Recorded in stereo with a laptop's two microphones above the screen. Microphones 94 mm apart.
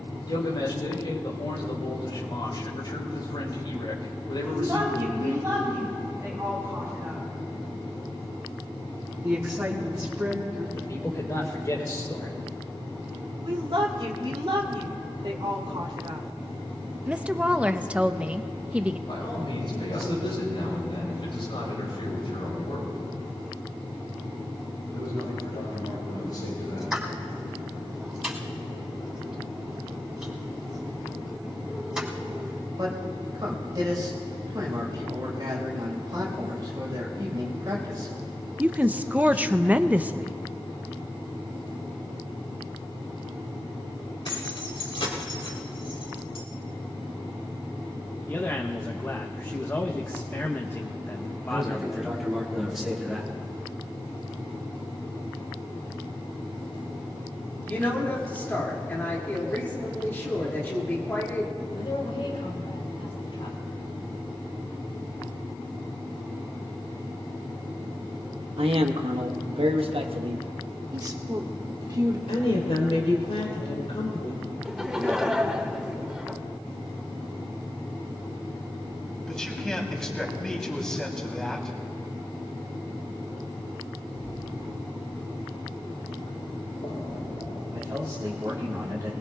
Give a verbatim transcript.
Gilgamesh dedicated the horns of the bull to Shamash and returned with his friend to Erech, where they were received. We love you, we love you, they all caught up. The excitement spread. The people could not forget his story. We love you, we love you, they all caught it up. Mister Waller has told me, he began. By all means, pay us a visit now and then if it does not interfere with your own work. There was nothing for Doctor Martin to say to that. But come, it is time our people were gathering on platforms for their evening practice. You can score tremendously. The other animals are glad, for she was always experimenting with them. There was nothing for Doctor Martin to say to that. You know enough to start, and I feel reasonably sure that you'll be quite able. They're okay, comrade. I am, Colonel. Very respectfully. He spoke. If you, any of them, made you flattered and comfortable. But you can't expect me to assent to that. I fell asleep working on it, and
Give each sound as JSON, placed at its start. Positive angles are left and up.
{"t": 0.3, "sound": "a man speaking", "side_deg": 55, "distance_m": 3.5}
{"t": 4.4, "sound": "a woman speaking", "side_deg": -30, "distance_m": 6.0}
{"t": 9.2, "sound": "a woman speaking", "side_deg": -30, "distance_m": 3.0}
{"t": 10.8, "sound": "a man speaking", "side_deg": 35, "distance_m": 3.0}
{"t": 13.4, "sound": "a woman speaking", "side_deg": -55, "distance_m": 1.4}
{"t": 17.1, "sound": "a woman speaking", "side_deg": -10, "distance_m": 0.6}
{"t": 19.1, "sound": "a man speaking", "side_deg": 65, "distance_m": 6.0}
{"t": 24.9, "sound": "a man speaking", "side_deg": 45, "distance_m": 5.5}
{"t": 26.8, "sound": "a pop", "side_deg": -10, "distance_m": 3.5}
{"t": 32.8, "sound": "a man speaking", "side_deg": -45, "distance_m": 4.0}
{"t": 38.6, "sound": "a woman speaking", "side_deg": -15, "distance_m": 0.5}
{"t": 44.2, "sound": "keys jangling", "side_deg": 75, "distance_m": 3.0}
{"t": 48.3, "sound": "a man speaking", "side_deg": 20, "distance_m": 0.7}
{"t": 51.5, "sound": "a man speaking", "side_deg": -5, "distance_m": 1.8}
{"t": 57.6, "sound": "a woman speaking", "side_deg": 20, "distance_m": 2.0}
{"t": 61.7, "sound": "a woman speaking", "side_deg": 80, "distance_m": 3.5}
{"t": 68.6, "sound": "a man speaking", "side_deg": -70, "distance_m": 1.0}
{"t": 70.9, "sound": "a woman speaking", "side_deg": -40, "distance_m": 1.4}
{"t": 72.3, "sound": "a woman speaking", "side_deg": 80, "distance_m": 3.0}
{"t": 74.7, "sound": "laughter", "side_deg": -5, "distance_m": 1.2}
{"t": 79.3, "sound": "a man speaking", "side_deg": 5, "distance_m": 2.5}
{"t": 84.1, "sound": "a splash", "side_deg": 60, "distance_m": 5.5}
{"t": 87.7, "sound": "a man speaking", "side_deg": -35, "distance_m": 2.0}